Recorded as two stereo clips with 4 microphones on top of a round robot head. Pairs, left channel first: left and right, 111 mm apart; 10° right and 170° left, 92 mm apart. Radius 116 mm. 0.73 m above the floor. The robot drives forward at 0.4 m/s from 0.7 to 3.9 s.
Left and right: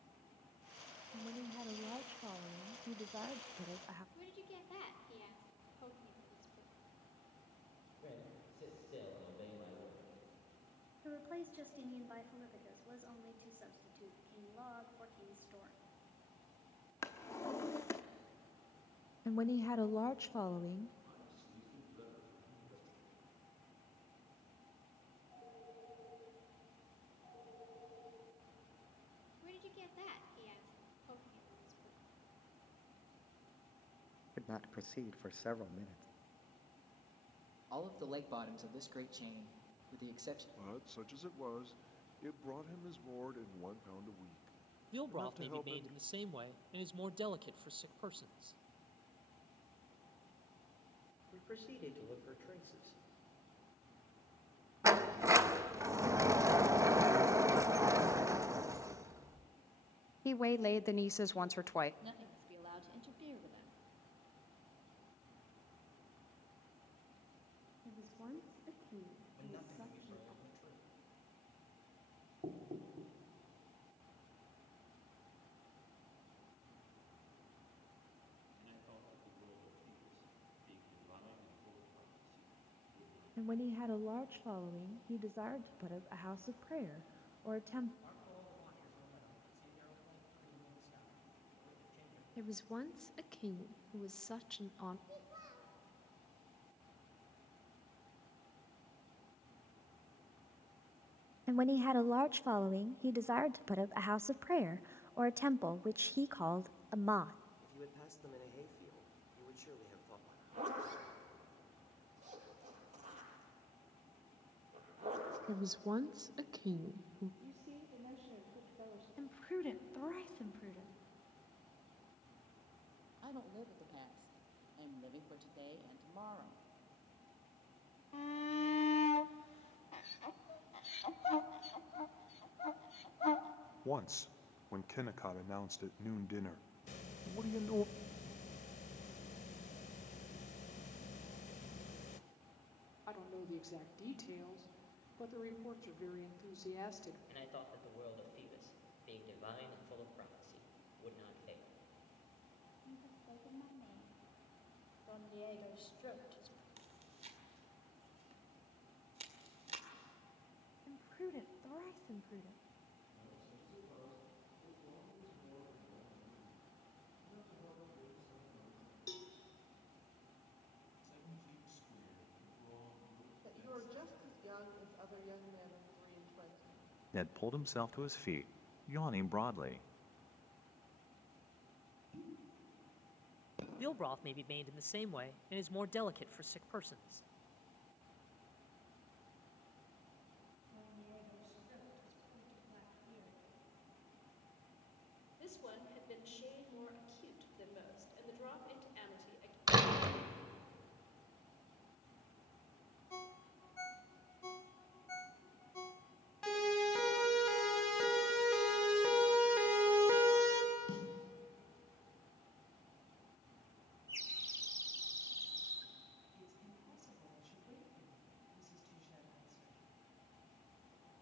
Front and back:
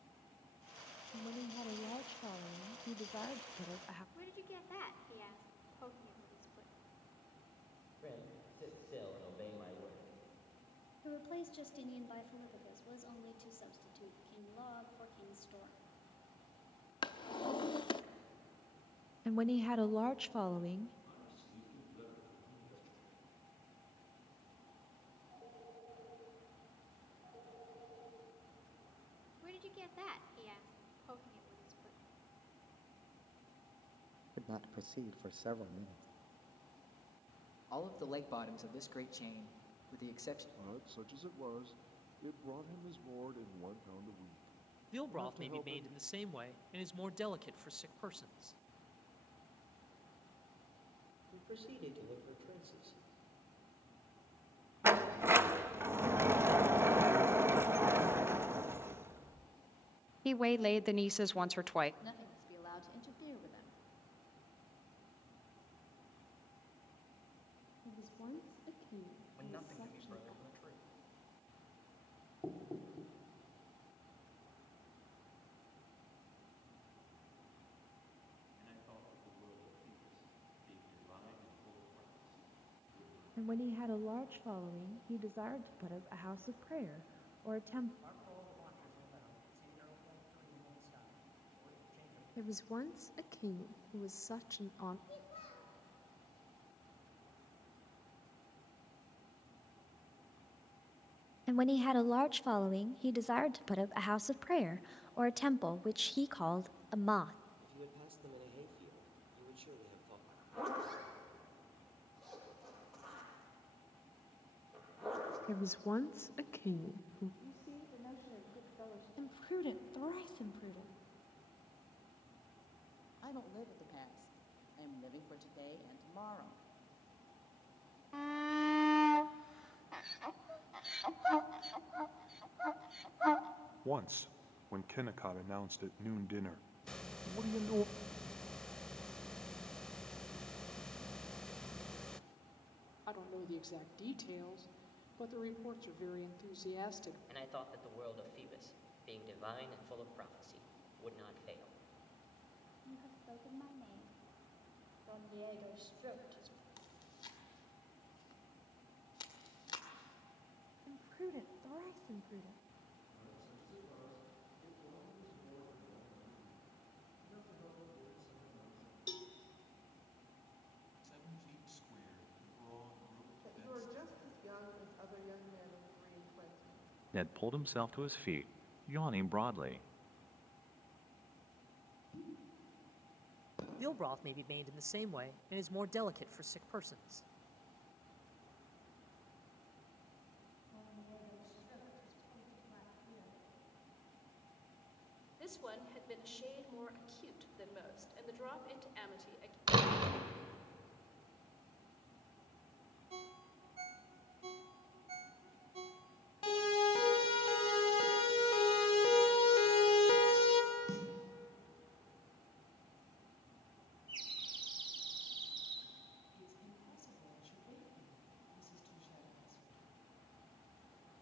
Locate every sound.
1.1 s a woman speaking: 15° right, 1.3 m; by 4.0 s 95° right, 0.7 m
4.2 s a woman speaking: 55° left, 2.5 m
8.0 s a man speaking: 60° left, 4 m
11.0 s a woman speaking: 15° right, 2 m
17.0 s a drawer: 25° left, 1.0 m
19.2 s a woman speaking: 90° left, 0.7 m
21.1 s a man speaking: 35° right, 10 m
25.3 s a phone ringing: 110° left, 6 m
29.4 s a woman speaking: 90° left, 2.5 m
34.4 s a man speaking: 170° left, 0.8 m
37.7 s a man speaking: 50° right, 1.6 m
40.6 s a man speaking: 175° left, 0.8 m
44.9 s a man speaking: 110° right, 0.7 m
51.3 s a man speaking: 165° left, 3 m
54.8 s a sliding door: 140° right, 1.0 m
60.2 s a woman speaking: 90° left, 0.7 m
62.0 s a woman speaking: 60° right, 1.7 m
67.8 s a woman speaking: 20° right, 1.4 m
69.3 s a man speaking: 60° left, 3.5 m
72.4 s knocking: 100° right, 2.5 m
78.6 s a man speaking: 110° right, 5.5 m
83.4 s a woman speaking: 145° right, 0.8 m
88.0 s a man speaking: 105° left, 5.5 m
92.4 s a woman speaking: 10° left, 0.9 m
95.1 s a child speaking: 30° right, 3.5 m
101.5 s a woman speaking: 105° right, 0.6 m
107.6 s a man speaking: 155° left, 2 m
110.3 s a zipper: 100° right, 7 m
115.5 s a woman speaking: 60° right, 1.0 m
117.4 s a woman speaking: 75° right, 1.9 m
119.2 s a woman speaking: 10° left, 1.4 m
123.2 s a woman speaking: 50° right, 1.6 m
128.1 s a shout: 85° left, 1.4 m
133.8 s a man speaking: 125° left, 0.7 m
136.8 s a hiss: 70° left, 0.8 m
143.1 s a woman speaking: 30° left, 1.8 m
147.3 s a man speaking: 80° left, 3.5 m
152.8 s a woman speaking: 80° left, 2 m
155.1 s a woman speaking: 130° left, 4 m
156.8 s chewing: 60° right, 2 m
160.9 s a woman speaking: 140° left, 1.1 m
163.1 s a man speaking: 40° left, 9.5 m
169.1 s a cowbell: 30° left, 2.5 m
171.0 s a man speaking: 75° left, 5.5 m
173.4 s a woman speaking: 135° right, 4 m
177.1 s a man speaking: 120° left, 0.6 m
182.1 s a pop: 65° right, 3.5 m
183.8 s a man speaking: 145° left, 0.5 m
190.7 s a woman speaking: 70° right, 7 m
195.4 s a woman speaking: 75° left, 4 m
199.7 s a door slam: 145° right, 2.5 m
203.1 s a ringtone: 160° left, 0.8 m
206.4 s a siren: 5° left, 8 m; by 210.6 s 30° right, 3.5 m
210.9 s a snare drum: 45° left, 5 m
214.1 s a bird: 155° right, 3.5 m
216.3 s a woman speaking: straight ahead, 5.5 m